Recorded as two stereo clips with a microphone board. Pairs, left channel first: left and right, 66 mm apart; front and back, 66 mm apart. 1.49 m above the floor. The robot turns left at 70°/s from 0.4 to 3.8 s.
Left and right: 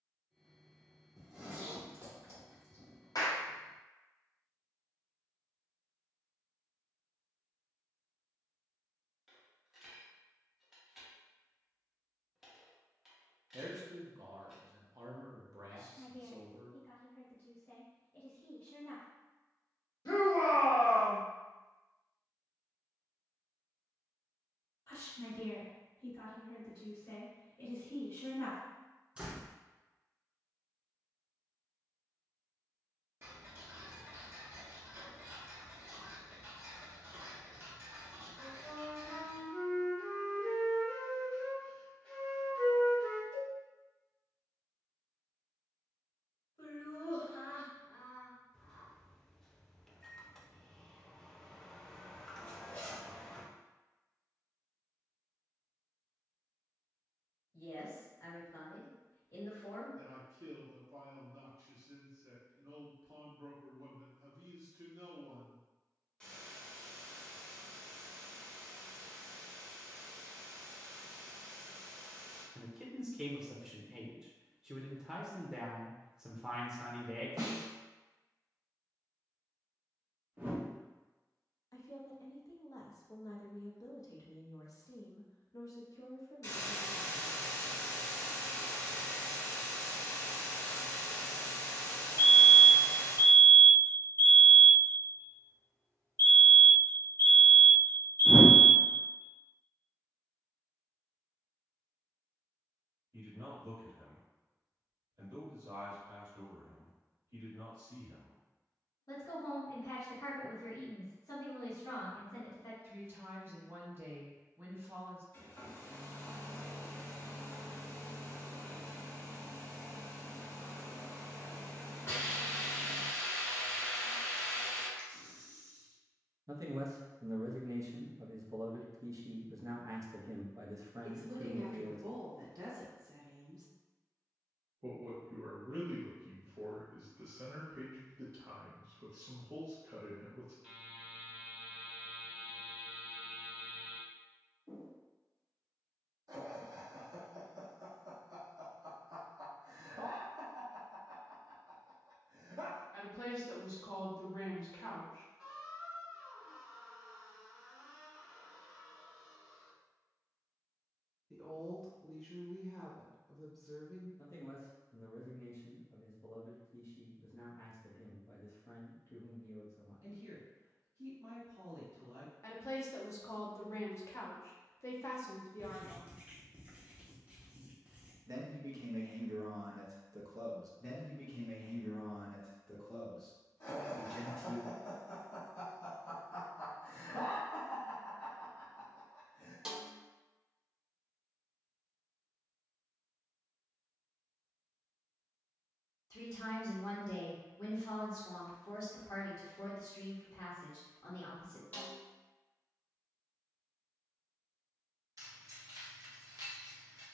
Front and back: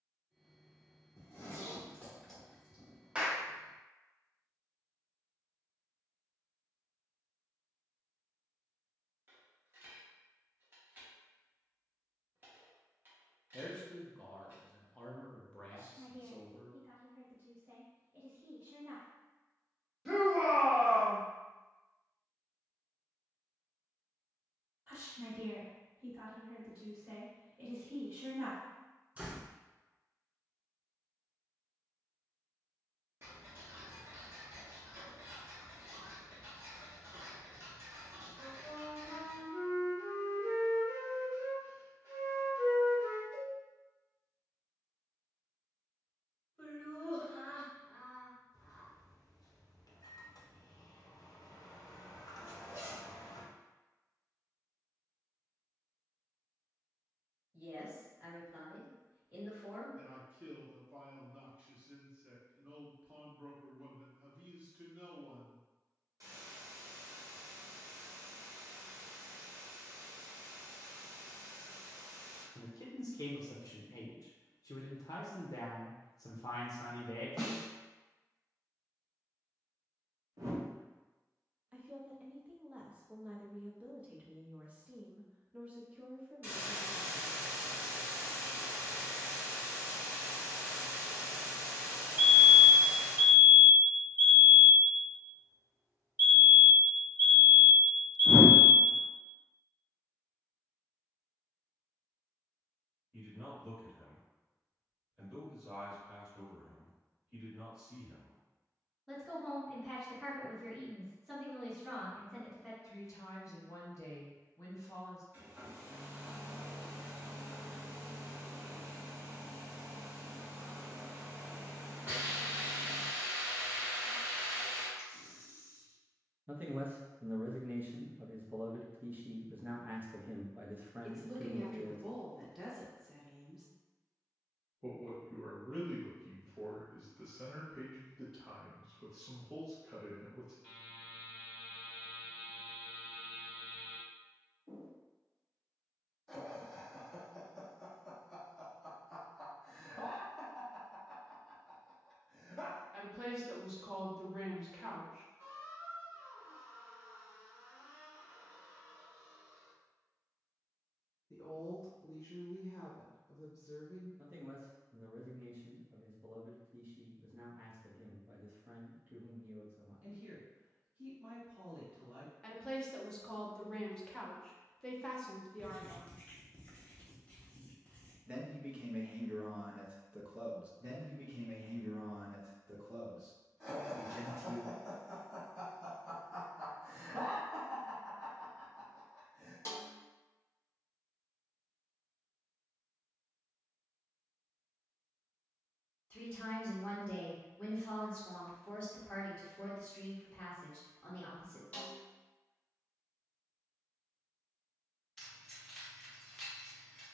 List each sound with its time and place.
1.2 s a zipper: 5° right, 0.9 m; by 3.0 s 135° right, 0.9 m
3.1 s a clap: 110° left, 0.5 m; by 3.4 s 85° left, 0.5 m
9.3 s a dropped coin: 170° right, 0.9 m
13.5 s a man speaking: 70° right, 0.5 m
15.7 s a woman speaking: 135° left, 0.6 m
20.1 s a shout: 90° left, 1.4 m
24.9 s a woman speaking: 110° left, 1.5 m
29.2 s a door slam: 140° right, 0.6 m
33.2 s ticking: 135° right, 0.7 m
38.4 s a flute: 160° left, 1.1 m
43.3 s a cowbell: 70° left, 1.9 m
46.6 s laughter: 70° left, 1.3 m
48.5 s a microwave: 10° left, 0.5 m
52.4 s a zipper: 145° left, 1.2 m
57.5 s a woman speaking: 120° left, 1.6 m
60.0 s a man speaking: 115° right, 0.9 m
66.2 s a hiss: 165° left, 0.9 m
72.5 s a man speaking: 10° right, 0.5 m
77.4 s a snare drum: 85° right, 0.9 m
80.4 s a whoosh: 150° right, 0.6 m
81.7 s a woman speaking: 115° left, 0.6 m
86.4 s a hiss: 125° left, 1.4 m
92.2 s a fire alarm: 125° left, 1.7 m
98.2 s a whoosh: 110° left, 1.7 m
103.1 s a man speaking: 110° right, 1.1 m
109.1 s a woman speaking: 90° left, 1.2 m
112.8 s a woman speaking: 35° right, 0.9 m
115.3 s a hair dryer: 125° left, 1.8 m
122.1 s a hiss: 125° left, 1.9 m
125.0 s a running tap: 30° left, 0.8 m
126.5 s a man speaking: 120° right, 0.5 m
131.0 s a woman speaking: 95° right, 0.9 m
134.8 s a man speaking: 100° right, 0.6 m
140.6 s a buzzer: 120° right, 1.4 m
144.7 s footsteps: 160° left, 1.5 m
146.3 s laughter: 85° right, 0.8 m
152.9 s a woman speaking: 100° left, 1.1 m
155.4 s a squeak: 160° right, 0.8 m
161.3 s a woman speaking: 5° left, 0.6 m
164.2 s a man speaking: 125° left, 0.6 m
170.0 s a woman speaking: 115° right, 1.3 m
172.4 s a woman speaking: 75° left, 0.6 m
175.6 s writing: 45° right, 0.6 m
178.3 s a man speaking: 110° right, 0.6 m
180.8 s a man speaking: 165° left, 0.7 m
183.6 s laughter: 90° left, 0.9 m
189.7 s a snare drum: 15° right, 0.6 m
196.1 s a woman speaking: 65° left, 0.8 m
201.7 s a snare drum: 50° left, 1.0 m
205.2 s keys jangling: 85° right, 1.0 m